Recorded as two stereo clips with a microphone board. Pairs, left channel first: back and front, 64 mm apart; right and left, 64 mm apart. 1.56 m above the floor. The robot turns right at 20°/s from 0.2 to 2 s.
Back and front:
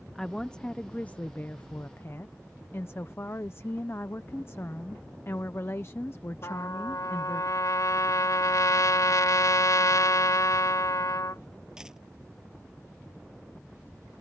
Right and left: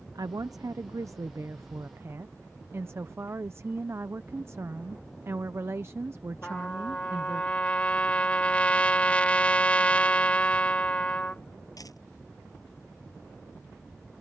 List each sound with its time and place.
0.1 s a woman speaking: 95° left; by 7.4 s 135° left
6.4 s a trumpet: 160° right
11.8 s a dropped coin: 80° right